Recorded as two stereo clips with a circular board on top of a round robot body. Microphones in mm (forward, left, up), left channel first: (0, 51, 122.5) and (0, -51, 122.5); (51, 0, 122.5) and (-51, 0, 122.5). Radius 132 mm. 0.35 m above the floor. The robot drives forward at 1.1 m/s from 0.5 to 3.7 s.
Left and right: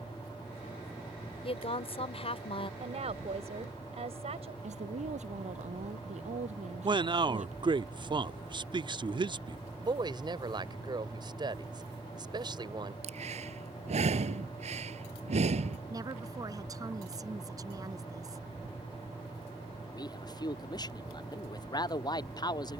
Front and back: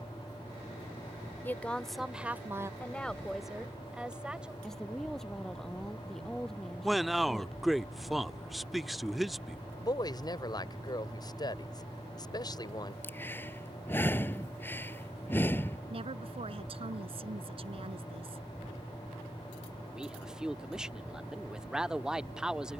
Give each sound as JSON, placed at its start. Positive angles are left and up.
{"t": 1.4, "sound": "a woman speaking", "azimuth_deg": 70}
{"t": 2.8, "sound": "a woman speaking", "azimuth_deg": -75}
{"t": 4.6, "sound": "a woman speaking", "azimuth_deg": -85}
{"t": 6.8, "sound": "a man speaking", "azimuth_deg": -90}
{"t": 9.8, "sound": "a woman speaking", "azimuth_deg": -45}
{"t": 13.0, "sound": "breathing", "azimuth_deg": -70}
{"t": 15.9, "sound": "a woman speaking", "azimuth_deg": -145}
{"t": 19.9, "sound": "a man speaking", "azimuth_deg": 100}